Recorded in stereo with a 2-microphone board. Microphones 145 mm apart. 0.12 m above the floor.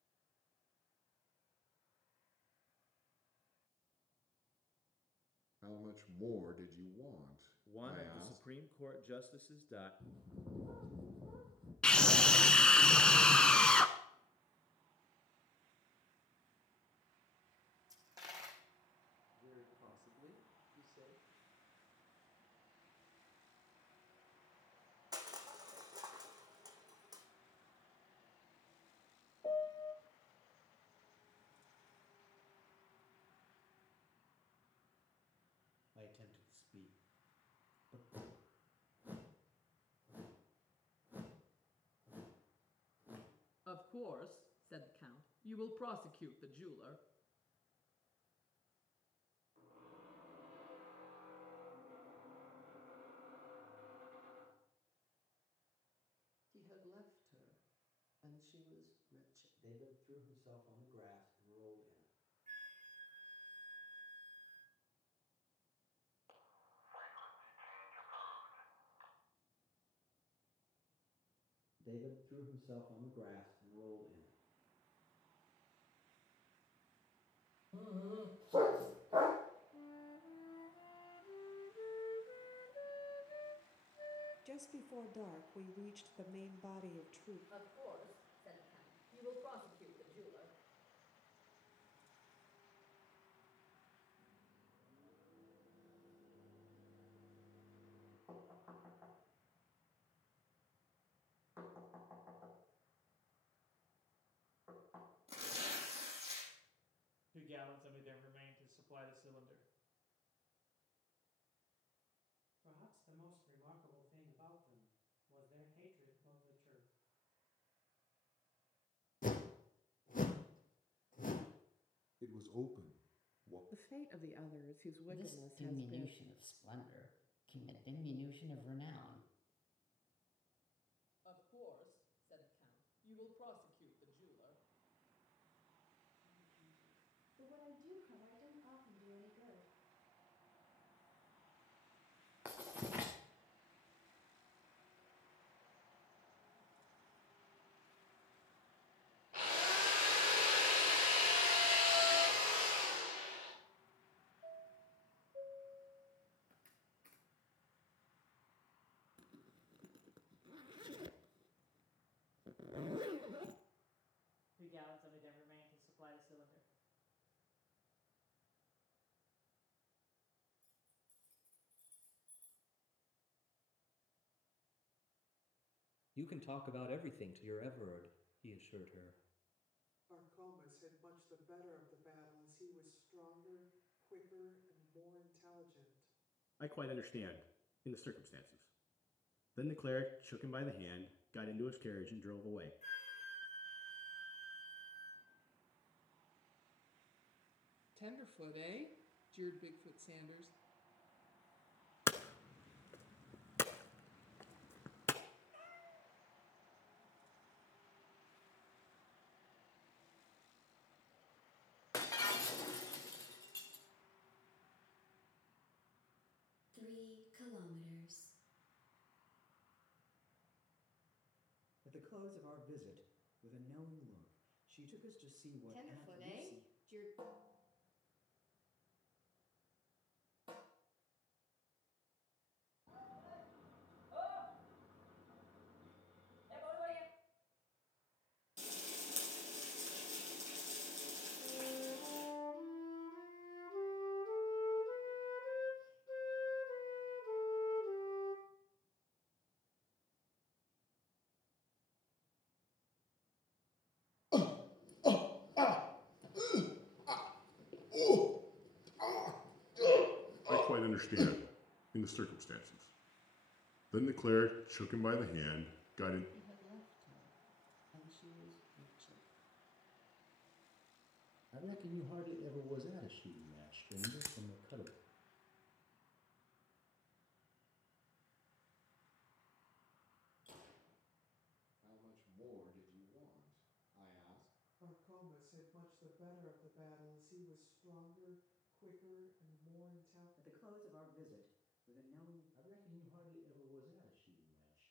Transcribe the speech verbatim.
How much more did you want? One I of asked. The Supreme Court justices died. Very possibly, you say. I attempted to speak. Of course, said the Count, you will prosecute the jeweler. He had left her, and she was wretched. David threw himself on the grass and rolled in. David threw himself on the grass and rolled in. Just before dark, we reached the main body of troops. Of course, said the Count. You will prosecute the jeweler. Two gallons only then remain to supply the cylinder. Perhaps the most remarkable thing about them was their hatred of the church. It was open. What? The fate of the others whose wickedness has been... This diminution of splendor came a diminution of renown. Of course, said the Count, you will prosecute the jeweler. But what I do cover doesn't often do any good. Three gallons only then remain to supply the cylinder. You can talk about everything to your Everard, he assured her. Arcomas had much the better of the battle as he was stronger, quicker, and more intelligent. I quite understand, in the circumstances. Then the cleric shook him by the hand, got into his carriage, and drove away. Tenderfoot, eh? Jeered Bigfoot Sanders. Three kilometers. At the close of our visit, with a knowing look, she took us to see what... Tenderfoot, eh? Jeered... Understand, in the circumstances. Then the cleric shook him by the hand, guided... He had left her, and she was wretched. I reckon you hardly ever was at a shooting match, stranger, from the cutter. How much more did you want? I asked. Arcomas had much the better of the battle as he was stronger, quicker, and more intelligent. At the close of our visit, with a knowing... I reckon you hardly ever was at a shooting match,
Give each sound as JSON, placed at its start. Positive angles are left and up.
{"t": 5.6, "sound": "a man speaking", "side_deg": -25, "distance_m": 1.8}
{"t": 7.7, "sound": "a man speaking", "side_deg": 10, "distance_m": 1.4}
{"t": 10.0, "sound": "a bird", "side_deg": -35, "distance_m": 4.0}
{"t": 11.8, "sound": "a scream", "side_deg": 5, "distance_m": 1.1}
{"t": 17.9, "sound": "a dropped coin", "side_deg": -25, "distance_m": 3.0}
{"t": 19.4, "sound": "a woman speaking", "side_deg": -70, "distance_m": 4.5}
{"t": 25.1, "sound": "crushing", "side_deg": -25, "distance_m": 1.5}
{"t": 29.4, "sound": "a piano", "side_deg": 30, "distance_m": 1.4}
{"t": 36.0, "sound": "a man speaking", "side_deg": -50, "distance_m": 4.0}
{"t": 38.1, "sound": "a whoosh", "side_deg": -15, "distance_m": 3.0}
{"t": 43.7, "sound": "a woman speaking", "side_deg": 10, "distance_m": 1.4}
{"t": 49.5, "sound": "a squeak", "side_deg": -80, "distance_m": 7.0}
{"t": 56.5, "sound": "a woman speaking", "side_deg": -20, "distance_m": 5.5}
{"t": 59.6, "sound": "a man speaking", "side_deg": -55, "distance_m": 8.0}
{"t": 62.5, "sound": "a flute", "side_deg": -65, "distance_m": 0.6}
{"t": 66.3, "sound": "a man speaking", "side_deg": -50, "distance_m": 6.0}
{"t": 71.8, "sound": "a man speaking", "side_deg": -35, "distance_m": 3.0}
{"t": 77.7, "sound": "a dog barking", "side_deg": -35, "distance_m": 4.5}
{"t": 79.7, "sound": "a flute", "side_deg": 35, "distance_m": 0.8}
{"t": 84.5, "sound": "a woman speaking", "side_deg": 0, "distance_m": 2.5}
{"t": 87.5, "sound": "a woman speaking", "side_deg": -10, "distance_m": 9.5}
{"t": 94.2, "sound": "a microwave", "side_deg": -70, "distance_m": 4.5}
{"t": 98.3, "sound": "knocking", "side_deg": -15, "distance_m": 6.0}
{"t": 105.3, "sound": "tearing paper", "side_deg": -50, "distance_m": 5.5}
{"t": 107.3, "sound": "a man speaking", "side_deg": -70, "distance_m": 4.5}
{"t": 112.6, "sound": "a man speaking", "side_deg": -65, "distance_m": 10.0}
{"t": 119.2, "sound": "a whoosh", "side_deg": 75, "distance_m": 1.9}
{"t": 122.2, "sound": "a man speaking", "side_deg": -30, "distance_m": 2.5}
{"t": 123.7, "sound": "a woman speaking", "side_deg": 15, "distance_m": 1.6}
{"t": 125.1, "sound": "a man speaking", "side_deg": 35, "distance_m": 3.5}
{"t": 131.2, "sound": "a woman speaking", "side_deg": 65, "distance_m": 3.5}
{"t": 136.2, "sound": "a woman speaking", "side_deg": -70, "distance_m": 6.0}
{"t": 142.4, "sound": "writing", "side_deg": -15, "distance_m": 3.5}
{"t": 149.3, "sound": "a drill", "side_deg": -85, "distance_m": 9.5}
{"t": 154.4, "sound": "a chime", "side_deg": -80, "distance_m": 3.0}
{"t": 159.2, "sound": "a zipper", "side_deg": -35, "distance_m": 0.7}
{"t": 164.6, "sound": "a man speaking", "side_deg": -20, "distance_m": 6.0}
{"t": 170.6, "sound": "keys jangling", "side_deg": -10, "distance_m": 7.5}
{"t": 176.2, "sound": "a man speaking", "side_deg": 55, "distance_m": 2.0}
{"t": 180.1, "sound": "a woman speaking", "side_deg": -15, "distance_m": 10.0}
{"t": 186.6, "sound": "a man speaking", "side_deg": 20, "distance_m": 1.1}
{"t": 192.8, "sound": "a flute", "side_deg": 60, "distance_m": 3.0}
{"t": 198.0, "sound": "a woman speaking", "side_deg": -45, "distance_m": 1.6}
{"t": 202.1, "sound": "hammering", "side_deg": 20, "distance_m": 0.7}
{"t": 205.5, "sound": "a cat meowing", "side_deg": -75, "distance_m": 3.0}
{"t": 211.9, "sound": "breaking glass", "side_deg": 25, "distance_m": 2.0}
{"t": 216.7, "sound": "a woman speaking", "side_deg": -80, "distance_m": 7.0}
{"t": 221.8, "sound": "a woman speaking", "side_deg": -65, "distance_m": 3.5}
{"t": 225.7, "sound": "a woman speaking", "side_deg": -65, "distance_m": 3.5}
{"t": 227.2, "sound": "a cupboard door", "side_deg": -35, "distance_m": 4.0}
{"t": 232.9, "sound": "a shout", "side_deg": -50, "distance_m": 5.5}
{"t": 238.6, "sound": "frying", "side_deg": -60, "distance_m": 6.0}
{"t": 241.4, "sound": "a flute", "side_deg": 30, "distance_m": 3.5}
{"t": 254.3, "sound": "a shout", "side_deg": 30, "distance_m": 2.5}
{"t": 260.5, "sound": "a man speaking", "side_deg": 25, "distance_m": 1.7}
{"t": 266.3, "sound": "a woman speaking", "side_deg": -10, "distance_m": 3.5}
{"t": 271.5, "sound": "a man speaking", "side_deg": -35, "distance_m": 2.5}
{"t": 273.9, "sound": "a crack", "side_deg": -20, "distance_m": 1.0}
{"t": 280.5, "sound": "a gunshot", "side_deg": -70, "distance_m": 2.5}
{"t": 281.8, "sound": "a man speaking", "side_deg": -60, "distance_m": 7.5}
{"t": 284.8, "sound": "a woman speaking", "side_deg": -40, "distance_m": 7.0}
{"t": 290.4, "sound": "a woman speaking", "side_deg": -10, "distance_m": 6.5}
{"t": 292.5, "sound": "a man speaking", "side_deg": -65, "distance_m": 5.5}